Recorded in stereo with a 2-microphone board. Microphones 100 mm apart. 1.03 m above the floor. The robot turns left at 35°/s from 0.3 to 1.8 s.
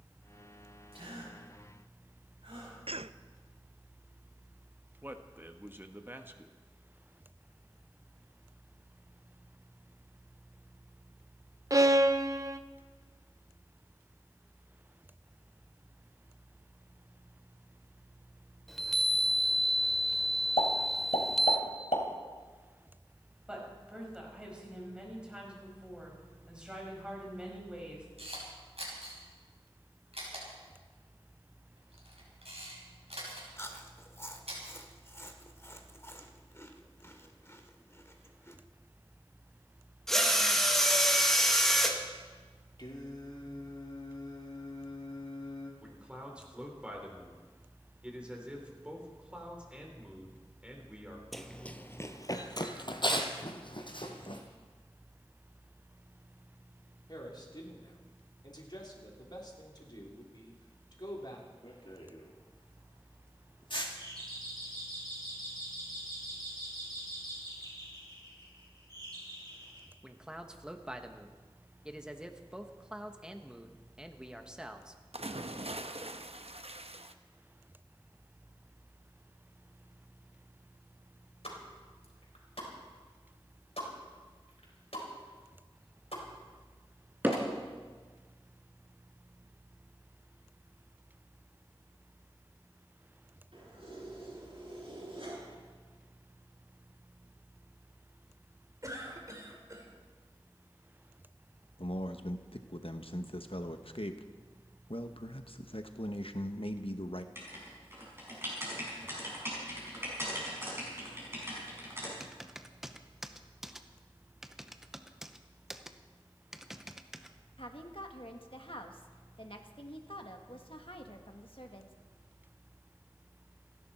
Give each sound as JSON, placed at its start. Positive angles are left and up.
{"t": 0.9, "sound": "a gasp", "side_deg": -80, "distance_m": 7.5}
{"t": 2.9, "sound": "a cough", "side_deg": -75, "distance_m": 0.5}
{"t": 5.0, "sound": "a man speaking", "side_deg": -20, "distance_m": 1.1}
{"t": 11.7, "sound": "a violin", "side_deg": -35, "distance_m": 0.6}
{"t": 18.7, "sound": "a chime", "side_deg": 5, "distance_m": 1.1}
{"t": 20.6, "sound": "a pop", "side_deg": 80, "distance_m": 2.5}
{"t": 23.5, "sound": "a woman speaking", "side_deg": -10, "distance_m": 5.0}
{"t": 28.2, "sound": "a camera shutter", "side_deg": -85, "distance_m": 5.5}
{"t": 33.6, "sound": "chewing", "side_deg": 25, "distance_m": 1.4}
{"t": 40.1, "sound": "a drill", "side_deg": 5, "distance_m": 1.7}
{"t": 42.8, "sound": "singing", "side_deg": 45, "distance_m": 2.5}
{"t": 45.8, "sound": "a man speaking", "side_deg": -10, "distance_m": 3.5}
{"t": 51.3, "sound": "running footsteps", "side_deg": 0, "distance_m": 1.2}
{"t": 57.1, "sound": "a man speaking", "side_deg": 45, "distance_m": 3.5}
{"t": 61.6, "sound": "a rattle", "side_deg": 55, "distance_m": 2.0}
{"t": 64.0, "sound": "a doorbell", "side_deg": -45, "distance_m": 9.5}
{"t": 70.0, "sound": "a man speaking", "side_deg": -10, "distance_m": 1.3}
{"t": 75.1, "sound": "a splash", "side_deg": -85, "distance_m": 0.7}
{"t": 81.4, "sound": "a pop", "side_deg": 85, "distance_m": 4.0}
{"t": 87.2, "sound": "hammering", "side_deg": -20, "distance_m": 3.0}
{"t": 93.5, "sound": "keys jangling", "side_deg": -65, "distance_m": 9.5}
{"t": 98.8, "sound": "a cough", "side_deg": -35, "distance_m": 3.5}
{"t": 101.8, "sound": "a man speaking", "side_deg": 65, "distance_m": 1.0}
{"t": 107.3, "sound": "writing", "side_deg": -25, "distance_m": 6.0}
{"t": 112.2, "sound": "typing on a keyboard", "side_deg": -5, "distance_m": 0.8}
{"t": 117.6, "sound": "a woman speaking", "side_deg": 60, "distance_m": 1.5}